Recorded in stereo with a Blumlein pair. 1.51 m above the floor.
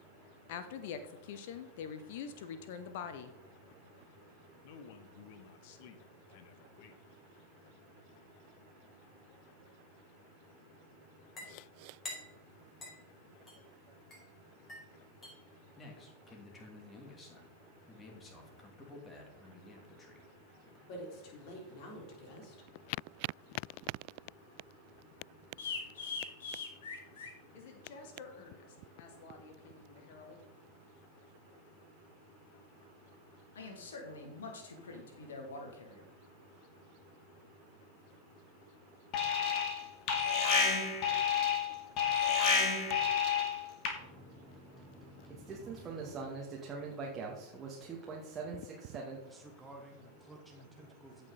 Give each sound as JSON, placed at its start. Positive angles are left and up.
{"t": 0.5, "sound": "a woman speaking", "azimuth_deg": 50, "distance_m": 0.8}
{"t": 4.6, "sound": "a man speaking", "azimuth_deg": 50, "distance_m": 1.2}
{"t": 11.4, "sound": "a clink", "azimuth_deg": 20, "distance_m": 5.0}
{"t": 15.8, "sound": "a man speaking", "azimuth_deg": 20, "distance_m": 3.0}
{"t": 20.9, "sound": "a woman speaking", "azimuth_deg": 40, "distance_m": 3.5}
{"t": 25.6, "sound": "a bird", "azimuth_deg": 60, "distance_m": 1.8}
{"t": 27.5, "sound": "a woman speaking", "azimuth_deg": 50, "distance_m": 2.5}
{"t": 33.5, "sound": "a man speaking", "azimuth_deg": 65, "distance_m": 2.5}
{"t": 39.1, "sound": "an alarm", "azimuth_deg": 40, "distance_m": 2.0}
{"t": 44.0, "sound": "a microwave", "azimuth_deg": -10, "distance_m": 3.5}
{"t": 45.3, "sound": "a man speaking", "azimuth_deg": -20, "distance_m": 2.0}
{"t": 49.3, "sound": "a man speaking", "azimuth_deg": -5, "distance_m": 1.6}